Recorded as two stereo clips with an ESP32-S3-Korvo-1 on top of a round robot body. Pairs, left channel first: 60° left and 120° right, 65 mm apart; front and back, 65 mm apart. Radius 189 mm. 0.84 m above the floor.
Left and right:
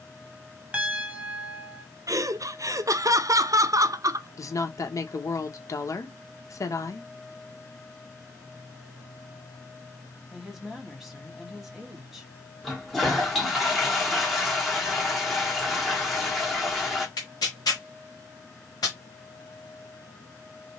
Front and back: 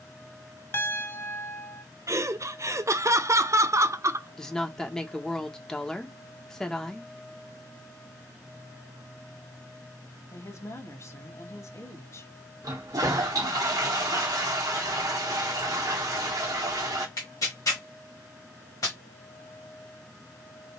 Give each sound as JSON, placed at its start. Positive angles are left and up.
{"t": 0.7, "sound": "a piano", "azimuth_deg": -50, "distance_m": 1.0}
{"t": 2.1, "sound": "laughter", "azimuth_deg": -145, "distance_m": 0.6}
{"t": 4.4, "sound": "a woman speaking", "azimuth_deg": 80, "distance_m": 1.0}
{"t": 10.3, "sound": "a woman speaking", "azimuth_deg": -35, "distance_m": 1.7}
{"t": 12.6, "sound": "a toilet flushing", "azimuth_deg": 145, "distance_m": 0.8}
{"t": 17.2, "sound": "tearing paper", "azimuth_deg": 40, "distance_m": 0.8}